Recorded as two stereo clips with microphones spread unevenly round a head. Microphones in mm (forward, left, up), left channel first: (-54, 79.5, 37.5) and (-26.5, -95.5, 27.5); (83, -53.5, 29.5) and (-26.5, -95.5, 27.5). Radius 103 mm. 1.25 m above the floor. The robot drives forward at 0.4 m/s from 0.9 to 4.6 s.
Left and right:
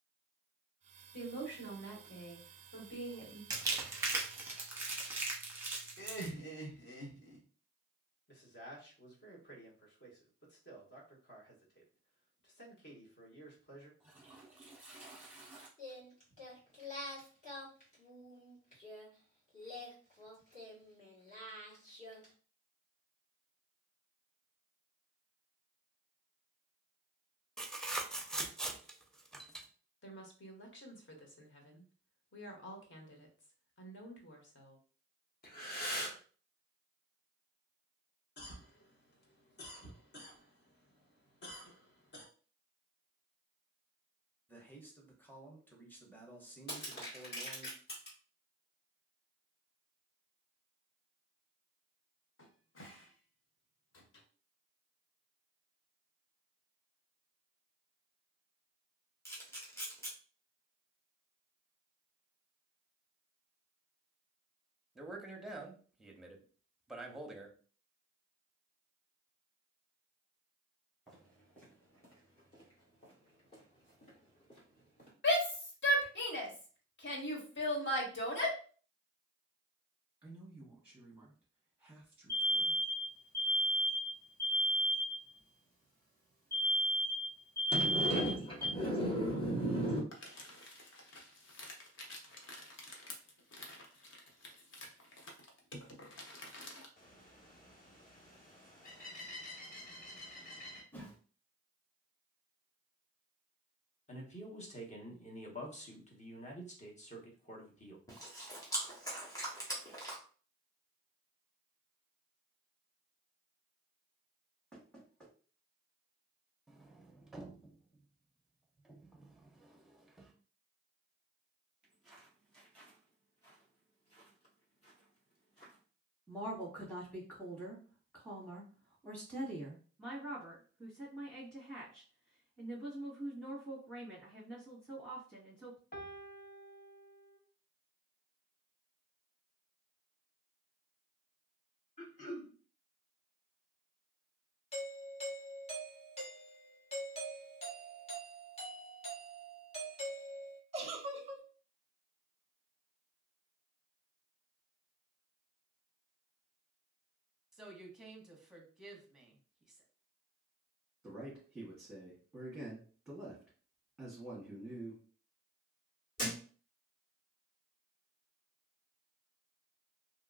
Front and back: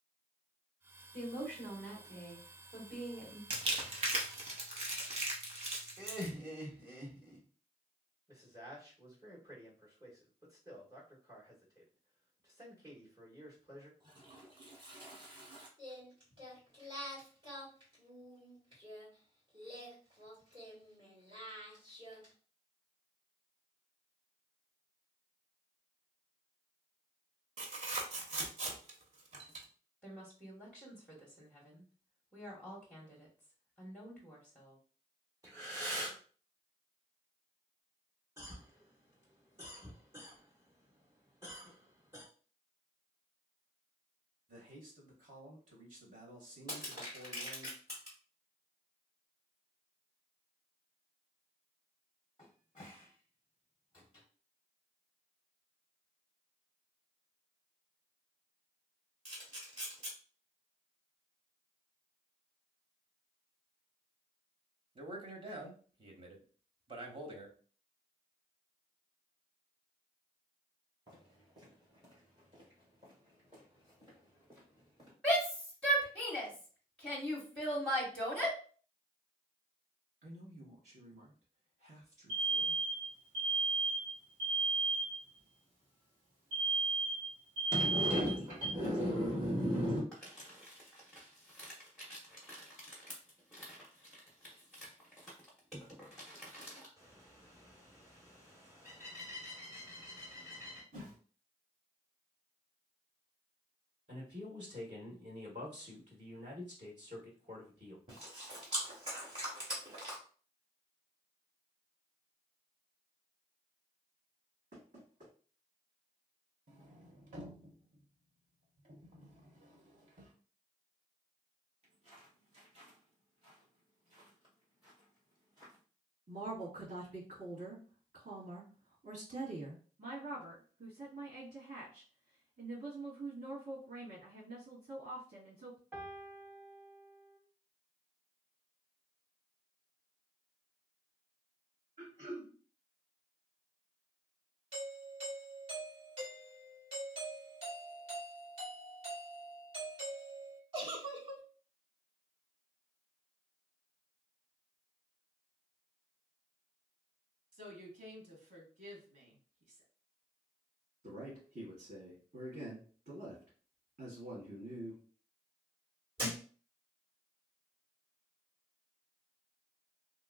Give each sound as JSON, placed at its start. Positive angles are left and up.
{"t": 1.1, "sound": "a woman speaking", "azimuth_deg": 60, "distance_m": 2.0}
{"t": 3.5, "sound": "crumpling", "azimuth_deg": -145, "distance_m": 0.8}
{"t": 6.0, "sound": "laughter", "azimuth_deg": 120, "distance_m": 1.0}
{"t": 8.3, "sound": "a man speaking", "azimuth_deg": 125, "distance_m": 1.1}
{"t": 14.0, "sound": "a toilet flushing", "azimuth_deg": -160, "distance_m": 1.3}
{"t": 15.8, "sound": "singing", "azimuth_deg": 150, "distance_m": 1.8}
{"t": 27.6, "sound": "tearing paper", "azimuth_deg": -175, "distance_m": 0.6}
{"t": 30.0, "sound": "a woman speaking", "azimuth_deg": 105, "distance_m": 0.9}
{"t": 35.4, "sound": "breathing", "azimuth_deg": 135, "distance_m": 0.9}
{"t": 38.4, "sound": "a cough", "azimuth_deg": 125, "distance_m": 1.0}
{"t": 44.5, "sound": "a man speaking", "azimuth_deg": 180, "distance_m": 1.0}
{"t": 46.7, "sound": "crushing", "azimuth_deg": 130, "distance_m": 2.0}
{"t": 52.4, "sound": "a cupboard door", "azimuth_deg": 85, "distance_m": 0.5}
{"t": 59.2, "sound": "a camera shutter", "azimuth_deg": 165, "distance_m": 1.2}
{"t": 65.0, "sound": "a man speaking", "azimuth_deg": -165, "distance_m": 0.8}
{"t": 71.1, "sound": "footsteps", "azimuth_deg": -175, "distance_m": 1.4}
{"t": 75.2, "sound": "a shout", "azimuth_deg": 105, "distance_m": 1.2}
{"t": 80.2, "sound": "a man speaking", "azimuth_deg": -160, "distance_m": 1.4}
{"t": 82.3, "sound": "an alarm", "azimuth_deg": 170, "distance_m": 1.4}
{"t": 87.7, "sound": "a sliding door", "azimuth_deg": 160, "distance_m": 1.2}
{"t": 90.1, "sound": "crumpling", "azimuth_deg": 110, "distance_m": 0.7}
{"t": 97.0, "sound": "a bird", "azimuth_deg": 135, "distance_m": 1.0}
{"t": 100.9, "sound": "a whoosh", "azimuth_deg": 180, "distance_m": 0.8}
{"t": 104.1, "sound": "a man speaking", "azimuth_deg": 150, "distance_m": 1.0}
{"t": 108.1, "sound": "chewing", "azimuth_deg": 160, "distance_m": 1.1}
{"t": 114.7, "sound": "knocking", "azimuth_deg": -175, "distance_m": 1.5}
{"t": 116.7, "sound": "a sliding door", "azimuth_deg": -170, "distance_m": 0.6}
{"t": 121.8, "sound": "footsteps", "azimuth_deg": -165, "distance_m": 1.9}
{"t": 126.3, "sound": "a woman speaking", "azimuth_deg": 180, "distance_m": 1.7}
{"t": 130.0, "sound": "a woman speaking", "azimuth_deg": -175, "distance_m": 1.6}
{"t": 135.9, "sound": "a piano", "azimuth_deg": 120, "distance_m": 0.7}
{"t": 142.0, "sound": "throat clearing", "azimuth_deg": 150, "distance_m": 1.6}
{"t": 144.7, "sound": "a doorbell", "azimuth_deg": 155, "distance_m": 1.3}
{"t": 150.7, "sound": "a giggle", "azimuth_deg": -130, "distance_m": 0.6}
{"t": 157.5, "sound": "a woman speaking", "azimuth_deg": -170, "distance_m": 1.1}
{"t": 161.0, "sound": "a man speaking", "azimuth_deg": -165, "distance_m": 1.3}
{"t": 166.2, "sound": "a thud", "azimuth_deg": 135, "distance_m": 1.7}